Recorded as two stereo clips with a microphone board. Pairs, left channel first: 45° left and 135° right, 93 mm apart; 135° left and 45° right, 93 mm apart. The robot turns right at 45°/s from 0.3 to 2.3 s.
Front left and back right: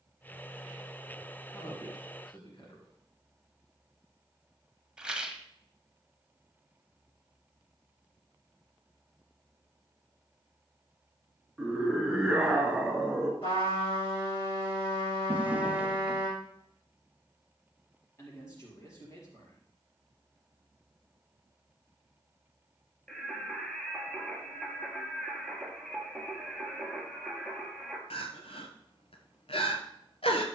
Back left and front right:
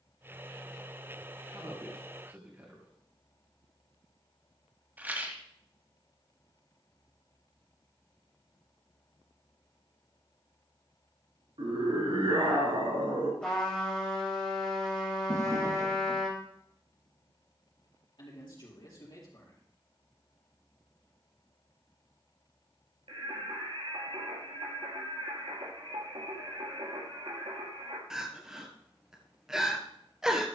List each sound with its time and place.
1.5 s a man speaking: 10° right, 3 m; by 3.0 s 25° left, 3 m
5.0 s a rattle: 70° right, 1.1 m
11.6 s a scream: 50° right, 2.5 m
13.4 s a trumpet: 55° left, 4.5 m
15.3 s a drawer: 70° right, 0.7 m
18.2 s a man speaking: 105° left, 5 m
23.1 s singing: 35° right, 1.6 m
28.1 s crying: 40° left, 1.2 m